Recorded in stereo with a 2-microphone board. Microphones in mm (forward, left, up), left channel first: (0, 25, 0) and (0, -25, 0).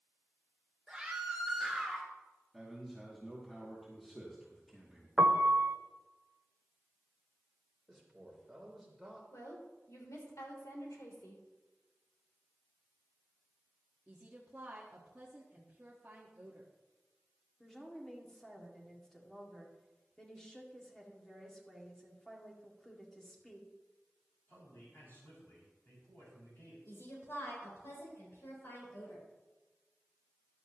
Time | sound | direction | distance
0.9 | a scream | 5° right (ahead or behind) | 3 m
2.5 | a man speaking | centre (ahead or behind) | 2 m
5.2 | a piano | 45° right (ahead or behind) | 0.8 m
7.9 | a man speaking | centre (ahead or behind) | 3 m
9.3 | a woman speaking | 85° left | 3 m
14.1 | a woman speaking | 20° right (ahead or behind) | 1.4 m
17.6 | a woman speaking | 10° left (ahead or behind) | 1.9 m
24.5 | a man speaking | 45° left (ahead or behind) | 6 m
26.9 | a woman speaking | 55° left (ahead or behind) | 3.5 m